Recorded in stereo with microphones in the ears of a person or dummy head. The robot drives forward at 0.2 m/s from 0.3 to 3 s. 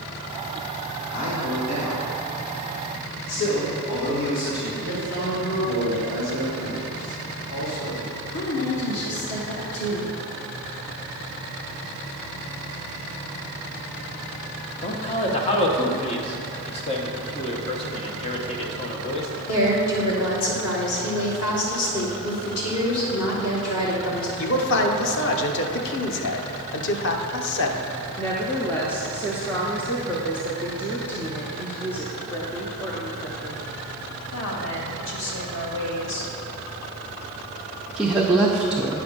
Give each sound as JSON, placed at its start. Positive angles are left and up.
{"t": 1.1, "sound": "a man speaking", "side_deg": 75, "distance_m": 1.8}
{"t": 4.8, "sound": "a man speaking", "side_deg": 80, "distance_m": 2.0}
{"t": 8.3, "sound": "a woman speaking", "side_deg": 80, "distance_m": 1.2}
{"t": 14.8, "sound": "a man speaking", "side_deg": 30, "distance_m": 0.9}
{"t": 19.5, "sound": "a woman speaking", "side_deg": 85, "distance_m": 2.5}
{"t": 24.4, "sound": "a man speaking", "side_deg": 60, "distance_m": 0.9}
{"t": 28.2, "sound": "a woman speaking", "side_deg": 10, "distance_m": 0.8}
{"t": 34.3, "sound": "a woman speaking", "side_deg": 65, "distance_m": 1.8}
{"t": 38.0, "sound": "a woman speaking", "side_deg": 0, "distance_m": 0.5}